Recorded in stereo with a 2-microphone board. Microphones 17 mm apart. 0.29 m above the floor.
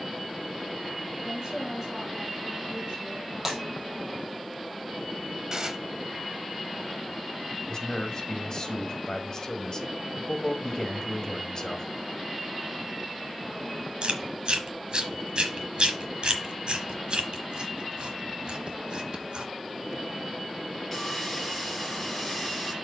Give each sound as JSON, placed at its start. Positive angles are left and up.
{"t": 1.2, "sound": "a woman speaking", "side_deg": -30, "distance_m": 3.5}
{"t": 3.5, "sound": "breaking glass", "side_deg": -10, "distance_m": 3.0}
{"t": 5.5, "sound": "dishes clattering", "side_deg": -30, "distance_m": 0.9}
{"t": 7.7, "sound": "a man speaking", "side_deg": 35, "distance_m": 1.3}
{"t": 14.0, "sound": "chewing", "side_deg": -55, "distance_m": 1.1}
{"t": 20.9, "sound": "sawing", "side_deg": 15, "distance_m": 3.0}